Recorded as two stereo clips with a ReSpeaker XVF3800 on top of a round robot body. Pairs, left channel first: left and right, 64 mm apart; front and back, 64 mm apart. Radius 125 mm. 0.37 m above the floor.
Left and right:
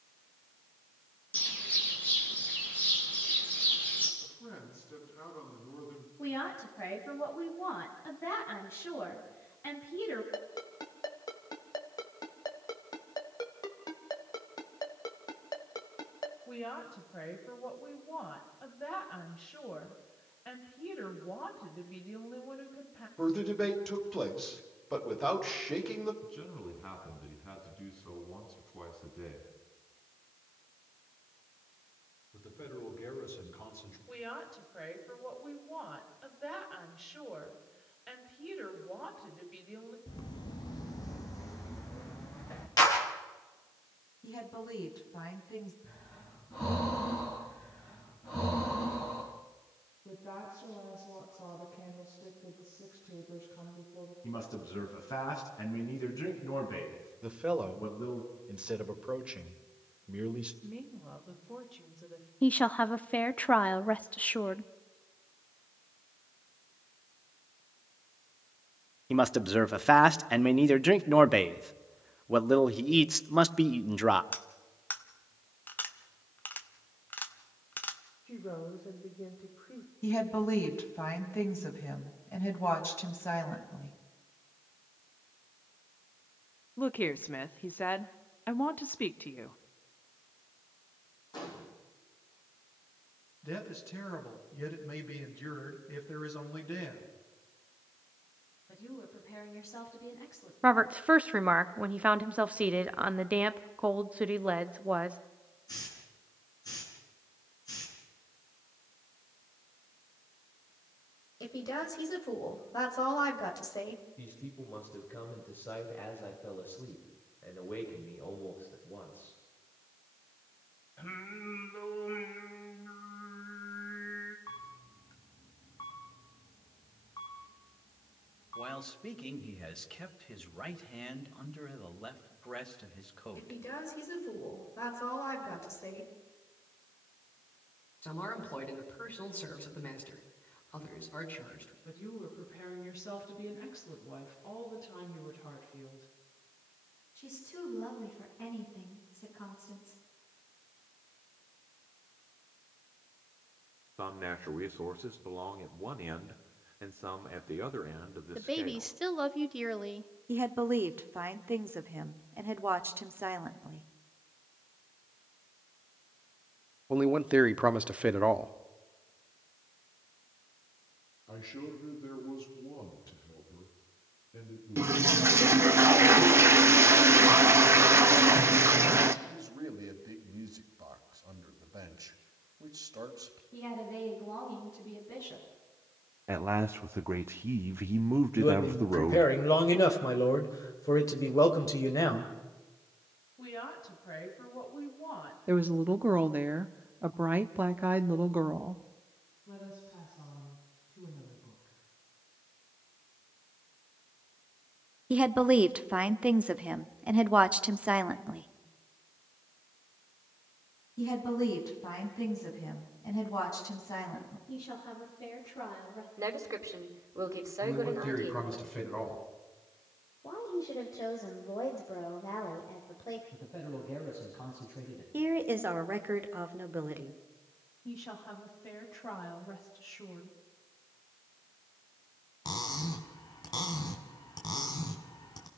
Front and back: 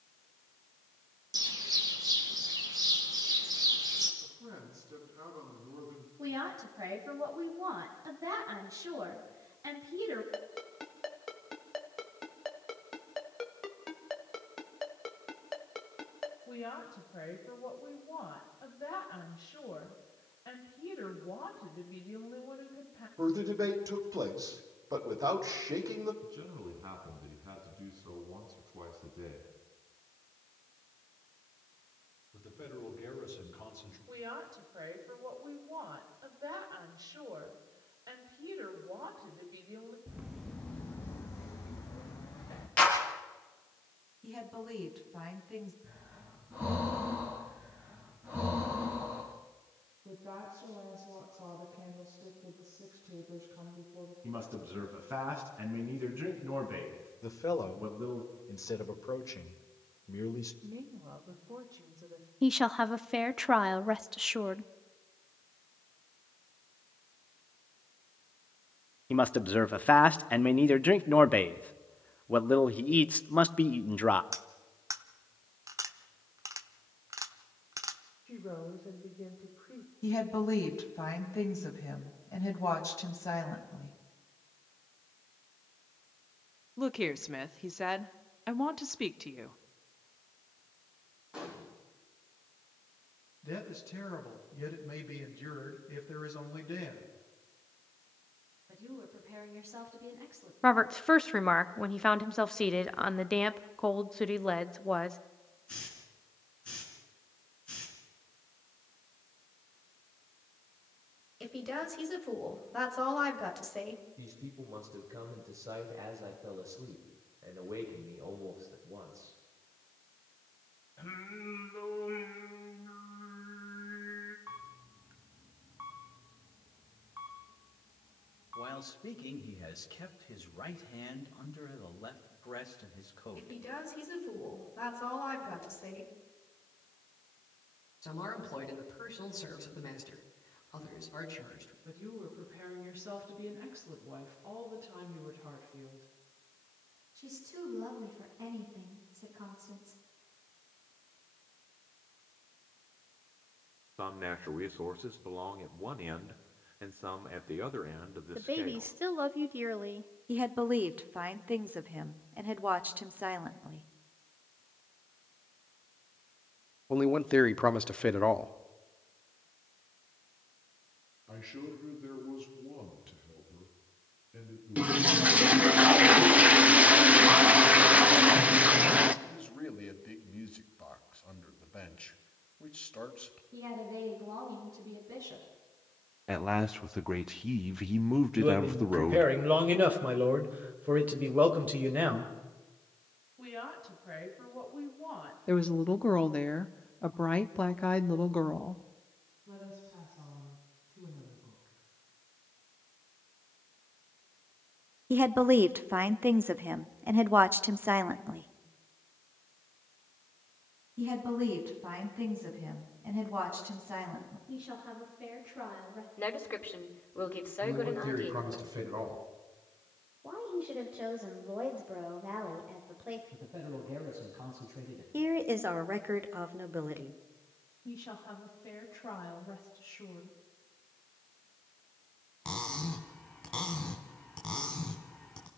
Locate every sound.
1.3 s a bird: 160° left, 3 m
4.2 s a man speaking: 145° left, 8 m
6.2 s a woman speaking: 140° left, 4 m
10.3 s a ringtone: 85° left, 2 m
16.5 s a woman speaking: 30° left, 2.5 m
23.2 s a man speaking: 175° left, 3 m
26.2 s a man speaking: 170° left, 5.5 m
32.3 s a man speaking: 50° left, 7 m
34.1 s a woman speaking: straight behind, 3.5 m
40.1 s footsteps: 120° left, 0.7 m; by 42.7 s 45° left, 3.5 m
42.8 s a clap: 70° left, 8 m
44.2 s a woman speaking: 90° left, 4 m
45.8 s breathing: 115° left, 9 m
50.0 s a woman speaking: 135° left, 5 m
54.2 s a man speaking: 120° left, 4.5 m
57.2 s a man speaking: 20° right, 2 m
60.6 s a woman speaking: straight behind, 2.5 m
62.4 s a woman speaking: 105° left, 0.8 m
69.1 s a man speaking: 10° right, 0.9 m
74.3 s cutlery clinking: 150° left, 1.0 m
78.2 s a woman speaking: 65° left, 2.5 m
80.0 s a woman speaking: 40° left, 4 m
86.8 s a woman speaking: 100° left, 0.9 m
91.3 s a gunshot: 100° left, 5 m
93.4 s a man speaking: 45° left, 3 m
98.7 s a woman speaking: 130° left, 4.5 m
100.6 s a woman speaking: 65° right, 1.1 m
105.7 s a hiss: 75° left, 5 m
111.4 s a woman speaking: 90° left, 3.5 m
114.2 s a man speaking: 150° left, 3 m
121.0 s singing: 35° left, 3 m
124.5 s a camera shutter: 120° left, 2 m
128.6 s a man speaking: 10° left, 2.5 m
133.3 s a woman speaking: 50° left, 8.5 m
138.0 s a man speaking: 30° left, 4 m
141.8 s a woman speaking: 125° left, 6.5 m
147.2 s a woman speaking: 140° left, 7.5 m
154.0 s a man speaking: 135° right, 1.2 m
158.3 s a woman speaking: 170° right, 1.1 m
160.3 s a woman speaking: 125° right, 1.2 m
166.9 s a man speaking: 50° right, 0.8 m
171.3 s a man speaking: 95° left, 7.5 m
174.8 s a toilet flushing: 120° right, 1.2 m
179.2 s a man speaking: 75° right, 2.5 m
183.5 s a woman speaking: 140° left, 8 m
186.3 s a man speaking: 100° right, 0.9 m
188.4 s a man speaking: 115° left, 2 m
193.4 s a woman speaking: 85° left, 4 m
195.5 s a woman speaking: 60° right, 0.8 m
199.5 s a woman speaking: 125° left, 6.5 m
205.1 s a woman speaking: 150° right, 0.9 m
211.0 s a woman speaking: 120° left, 5 m
214.5 s a woman speaking: 110° left, 9 m
216.2 s a woman speaking: 55° right, 2.5 m
217.6 s a man speaking: 165° left, 5 m
220.2 s a woman speaking: 110° left, 2.5 m
223.3 s a man speaking: 140° left, 4 m
225.1 s a woman speaking: 135° right, 1.7 m
227.8 s a woman speaking: 50° left, 3 m
232.4 s cutlery clinking: 75° left, 2.5 m